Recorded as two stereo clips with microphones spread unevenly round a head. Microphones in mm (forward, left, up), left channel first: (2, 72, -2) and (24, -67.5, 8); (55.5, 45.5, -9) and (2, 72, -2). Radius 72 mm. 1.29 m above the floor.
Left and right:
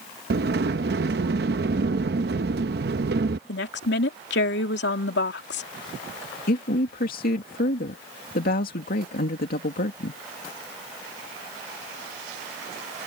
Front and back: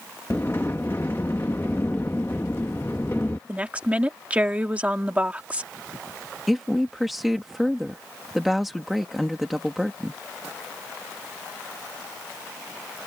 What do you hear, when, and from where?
0.3 s a sliding door: 100° right
3.5 s a woman speaking: 85° left
6.5 s a woman speaking: 70° left